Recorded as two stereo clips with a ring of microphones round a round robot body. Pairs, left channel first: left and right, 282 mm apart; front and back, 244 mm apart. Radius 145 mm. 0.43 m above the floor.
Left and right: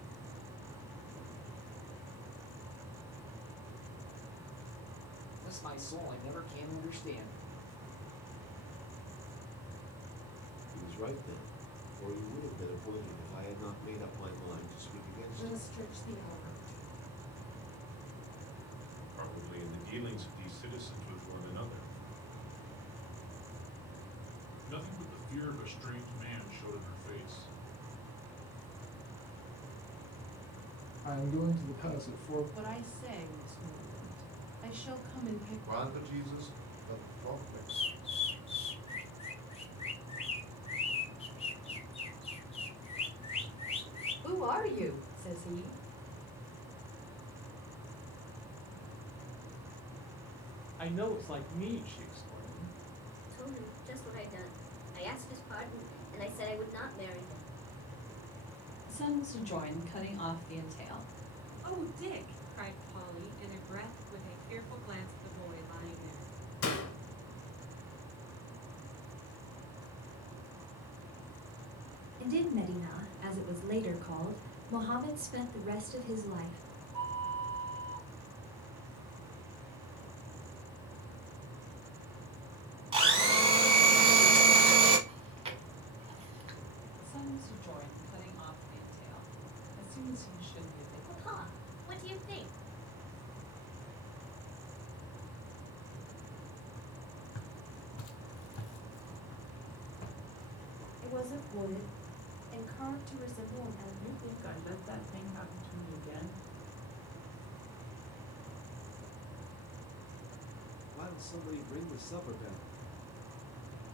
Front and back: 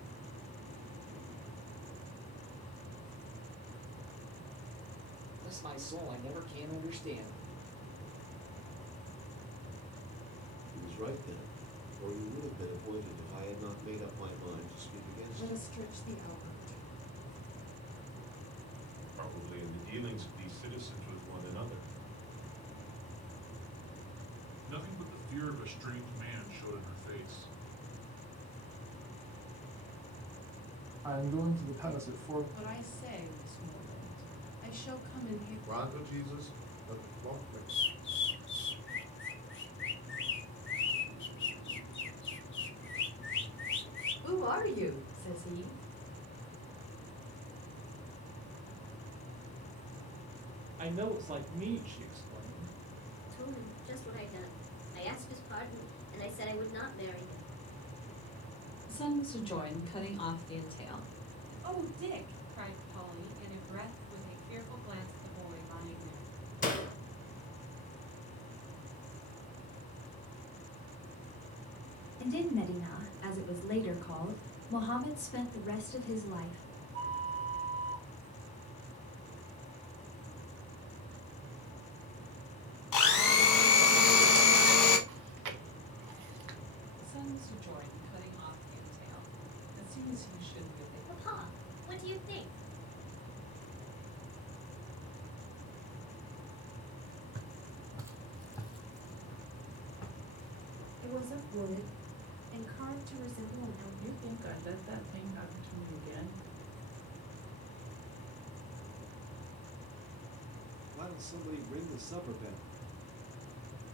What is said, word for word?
Bless my soul, I never can understand. He was right then, or he would have been appointed if I had not made up my mind to speak against him. Let us stretch the hour. Probably in the dealings of these citizens with one another. Nothing but the fear of a strange man showed in her face. I am going to the palace at four. But I say, Miss Norland, I shall come and give Grant to Jesus the prophet. Who are you? Says he. I know it's like me, she explained. I told him just what I'd done. I asked his pardon, and I said I would not marry him. Son subjoined, cutting off the entail. Oh, Dick, cried Polly, in a breath with a fearful glance at the boy lying there. And in Medina, as it was later called, Muhammad spent the rest of his life. Was of wood and carved to resemble an elk. You think I let that thing happen to me again? Why don't somebody bring the supper down?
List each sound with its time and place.
5.4 s a man speaking: 165° left, 1.3 m
10.7 s a man speaking: 165° left, 1.3 m
15.4 s a woman speaking: 50° left, 1.5 m
19.2 s a man speaking: 135° right, 1.9 m
24.6 s a man speaking: 170° left, 2 m
31.0 s a man speaking: 110° left, 1.3 m
32.5 s a woman speaking: 10° right, 1.1 m
35.7 s a man speaking: 120° right, 1.4 m
37.7 s a bird: 25° left, 0.6 m
44.2 s a woman speaking: 5° left, 1.8 m
50.8 s a man speaking: 170° left, 0.8 m
53.3 s a woman speaking: 10° left, 1.9 m
58.9 s a woman speaking: 45° left, 1.3 m
61.6 s a woman speaking: 120° right, 1.6 m
66.6 s a door slam: 55° left, 0.9 m
72.2 s a woman speaking: 40° right, 1.4 m
76.9 s a flute: 130° right, 1.5 m
82.9 s a blender: 15° right, 0.8 m
85.1 s chewing: 160° right, 0.6 m
87.0 s a woman speaking: 170° left, 2.0 m
91.1 s a woman speaking: 5° left, 1.5 m
97.3 s footsteps: 130° left, 0.8 m; by 100.9 s 25° left, 1.5 m
101.0 s a woman speaking: straight behind, 2.0 m
104.0 s a woman speaking: 165° left, 1.7 m
111.0 s a man speaking: 150° left, 0.9 m